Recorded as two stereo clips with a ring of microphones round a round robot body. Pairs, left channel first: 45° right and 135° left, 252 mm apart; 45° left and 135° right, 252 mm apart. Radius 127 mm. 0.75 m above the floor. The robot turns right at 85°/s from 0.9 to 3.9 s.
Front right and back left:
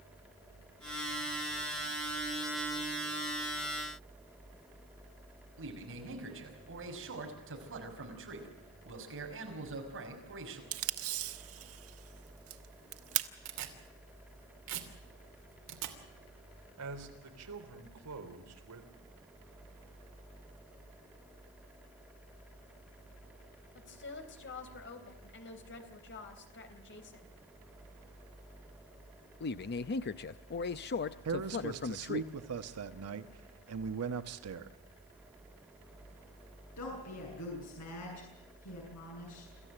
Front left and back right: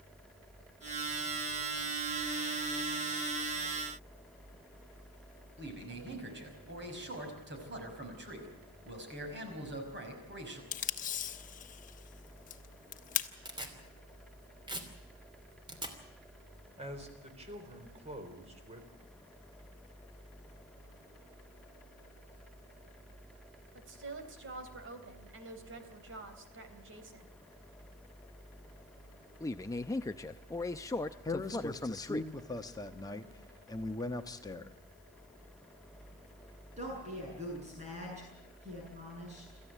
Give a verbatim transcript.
Leaving a handkerchief or a short to flutter from a tree will scare animals of prey for a short. As the children closed with But still its jaws were open, and those dreadful jaws threatened Jason. Leaving a handkerchief or a short to Harris flutter was from to a tree. Sleep with us that night, and we went upstairs. Don't be a goose, Madge, he admonished.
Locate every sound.
5.6 s a man speaking: 175° left, 5.5 m
10.7 s tape being pulled: 105° left, 1.3 m
13.4 s tearing paper: 155° left, 3 m
16.8 s a man speaking: 160° left, 3.5 m
23.8 s a woman speaking: 90° right, 3.5 m
29.4 s a man speaking: 25° right, 0.6 m
31.2 s a man speaking: 120° left, 1.1 m
36.8 s a woman speaking: 70° right, 7.5 m